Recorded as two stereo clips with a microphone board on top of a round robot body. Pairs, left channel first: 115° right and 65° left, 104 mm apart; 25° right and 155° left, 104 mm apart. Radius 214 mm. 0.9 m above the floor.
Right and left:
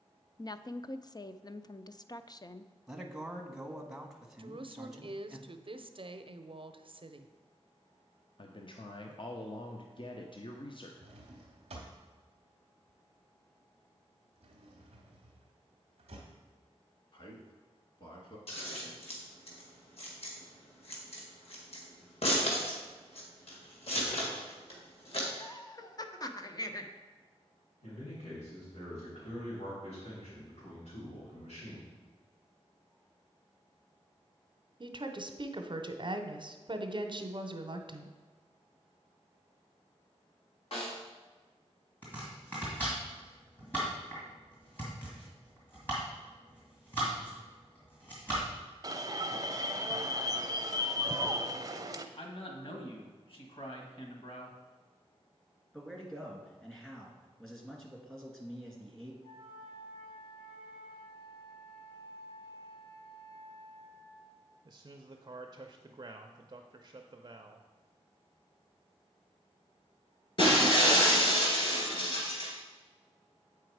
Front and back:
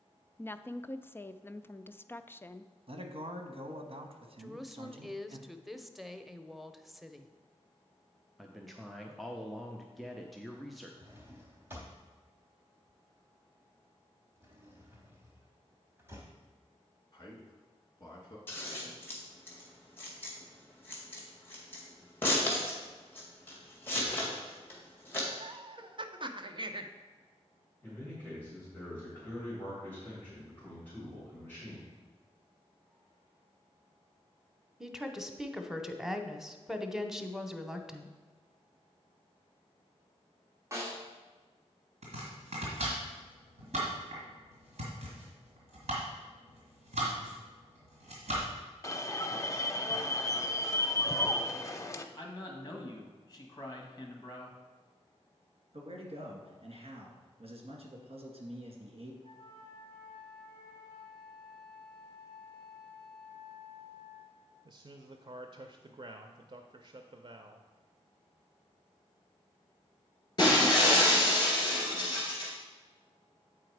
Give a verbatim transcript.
Nothing could save them from destruction. Let a guard go about with him. Jerusalem is to this day a walled city. I've been trying all along to get it. Do your research. Pipe, five foot. In many cases, there is a clearly marked distinction between tool and machine. He tried to speak of her to Agnes, but again she was reluctant. I do not know you, she cried, hand to brow. But where to go, and how, was as much of a puzzle to me as the eight... As soon as the car touched the ground, the doctor shut the valve.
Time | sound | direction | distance
0.4 | a woman speaking | 85° right | 0.5 m
2.9 | a man speaking | 155° left | 1.2 m
4.4 | a woman speaking | 70° left | 0.7 m
8.4 | a man speaking | 115° right | 0.8 m
11.0 | a drawer | 90° left | 0.6 m
17.1 | a man speaking | 75° right | 2 m
18.5 | scissors | 90° right | 1.9 m
25.4 | laughter | 165° right | 0.8 m
27.8 | a man speaking | 95° right | 3 m
34.8 | a woman speaking | 75° left | 0.9 m
40.7 | a snare drum | 140° right | 2 m
42.0 | chopping | 175° left | 1.8 m
48.8 | an alarm | 30° left | 0.8 m
52.1 | a man speaking | 75° right | 1.5 m
55.7 | a man speaking | 165° left | 2 m
59.2 | a flute | 160° right | 1.9 m
64.7 | a man speaking | 120° left | 0.5 m
70.4 | breaking glass | 75° right | 2 m